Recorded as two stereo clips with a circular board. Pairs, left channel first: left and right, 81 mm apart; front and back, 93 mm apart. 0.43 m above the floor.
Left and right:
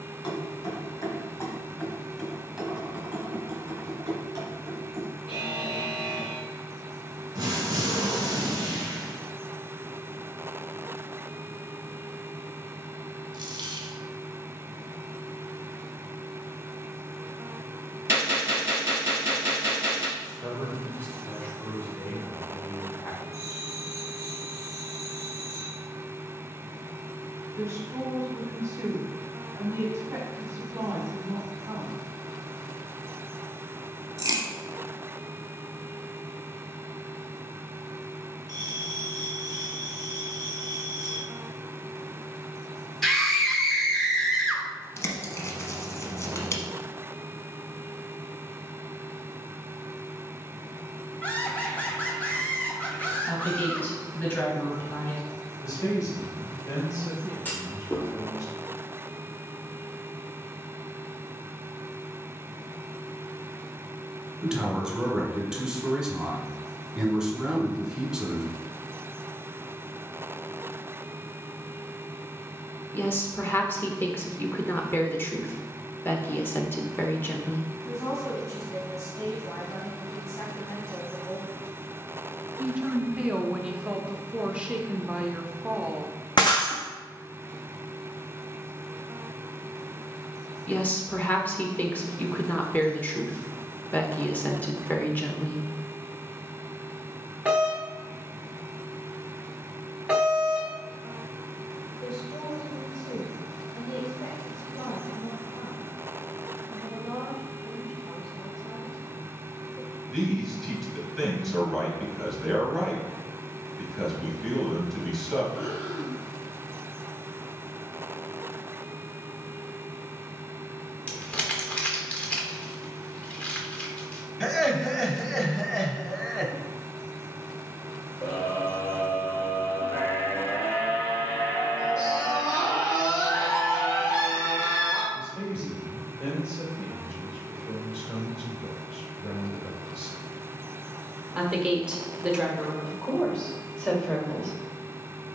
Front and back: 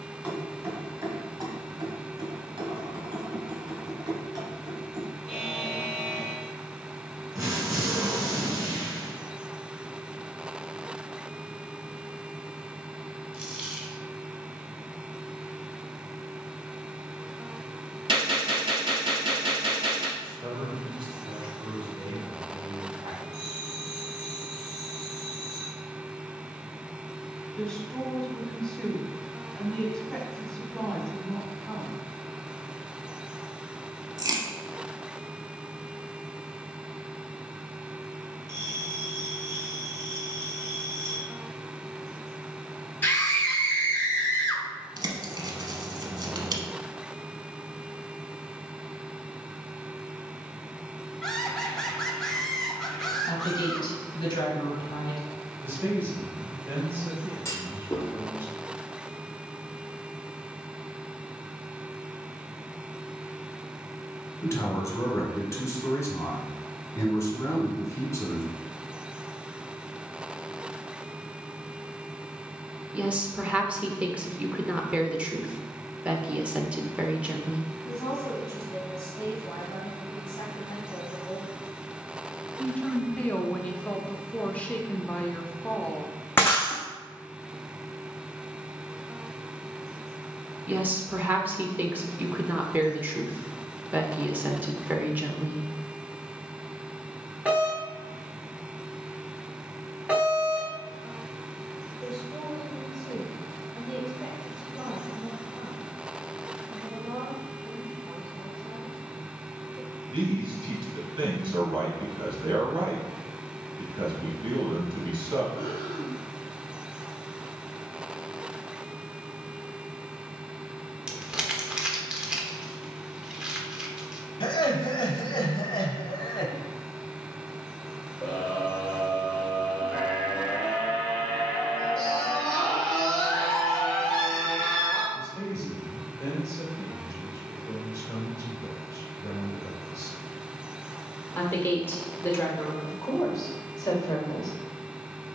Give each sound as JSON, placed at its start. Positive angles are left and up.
{"t": 0.2, "sound": "keys jangling", "azimuth_deg": 110, "distance_m": 2.0}
{"t": 5.3, "sound": "a buzzer", "azimuth_deg": 80, "distance_m": 3.0}
{"t": 7.3, "sound": "an explosion", "azimuth_deg": -130, "distance_m": 2.5}
{"t": 13.3, "sound": "a dropped coin", "azimuth_deg": -100, "distance_m": 1.2}
{"t": 18.1, "sound": "a gunshot", "azimuth_deg": -145, "distance_m": 3.0}
{"t": 20.2, "sound": "a man speaking", "azimuth_deg": 155, "distance_m": 2.5}
{"t": 23.3, "sound": "a bell", "azimuth_deg": 135, "distance_m": 2.0}
{"t": 27.6, "sound": "a woman speaking", "azimuth_deg": -75, "distance_m": 1.5}
{"t": 34.2, "sound": "a crack", "azimuth_deg": -135, "distance_m": 1.6}
{"t": 38.5, "sound": "a bell", "azimuth_deg": -125, "distance_m": 1.7}
{"t": 43.0, "sound": "a scream", "azimuth_deg": 10, "distance_m": 0.8}
{"t": 45.0, "sound": "a bird", "azimuth_deg": 140, "distance_m": 1.0}
{"t": 51.2, "sound": "laughter", "azimuth_deg": 75, "distance_m": 1.1}
{"t": 53.3, "sound": "a woman speaking", "azimuth_deg": 30, "distance_m": 2.5}
{"t": 55.6, "sound": "a man speaking", "azimuth_deg": 120, "distance_m": 2.5}
{"t": 57.5, "sound": "a clunk", "azimuth_deg": 35, "distance_m": 1.3}
{"t": 64.4, "sound": "a man speaking", "azimuth_deg": -15, "distance_m": 1.5}
{"t": 72.9, "sound": "a woman speaking", "azimuth_deg": 120, "distance_m": 0.9}
{"t": 77.8, "sound": "a woman speaking", "azimuth_deg": 40, "distance_m": 3.0}
{"t": 82.6, "sound": "a woman speaking", "azimuth_deg": -45, "distance_m": 0.8}
{"t": 86.4, "sound": "breaking glass", "azimuth_deg": 65, "distance_m": 1.8}
{"t": 90.7, "sound": "a woman speaking", "azimuth_deg": 135, "distance_m": 0.9}
{"t": 97.5, "sound": "a doorbell", "azimuth_deg": -135, "distance_m": 1.3}
{"t": 102.0, "sound": "a woman speaking", "azimuth_deg": 95, "distance_m": 1.5}
{"t": 106.7, "sound": "a woman speaking", "azimuth_deg": 180, "distance_m": 1.6}
{"t": 110.1, "sound": "a man speaking", "azimuth_deg": 175, "distance_m": 2.5}
{"t": 115.5, "sound": "breathing", "azimuth_deg": 30, "distance_m": 1.7}
{"t": 121.1, "sound": "crumpling", "azimuth_deg": 120, "distance_m": 1.1}
{"t": 124.4, "sound": "laughter", "azimuth_deg": 10, "distance_m": 1.3}
{"t": 128.2, "sound": "a scream", "azimuth_deg": 80, "distance_m": 1.7}
{"t": 135.1, "sound": "a man speaking", "azimuth_deg": 40, "distance_m": 1.8}
{"t": 141.3, "sound": "a woman speaking", "azimuth_deg": -30, "distance_m": 1.2}
{"t": 142.8, "sound": "a woman speaking", "azimuth_deg": 20, "distance_m": 1.5}